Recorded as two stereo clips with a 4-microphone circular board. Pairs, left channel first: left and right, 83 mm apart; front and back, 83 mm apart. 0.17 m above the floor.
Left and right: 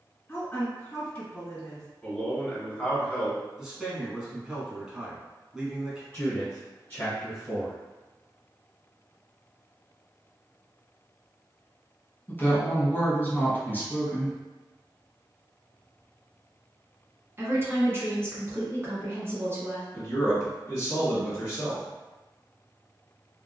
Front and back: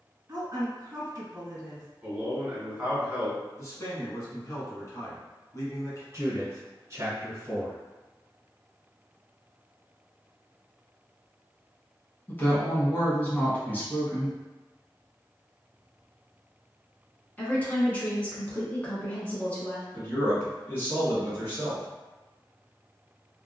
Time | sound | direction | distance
0.3 | a woman speaking | 135° left | 1.9 m
2.0 | a man speaking | 140° left | 1.5 m
3.6 | a man speaking | 15° right | 1.3 m
6.1 | a man speaking | 135° left | 1.6 m
12.3 | a woman speaking | 50° left | 1.3 m
17.4 | a woman speaking | 55° right | 1.4 m
19.9 | a man speaking | 55° left | 1.8 m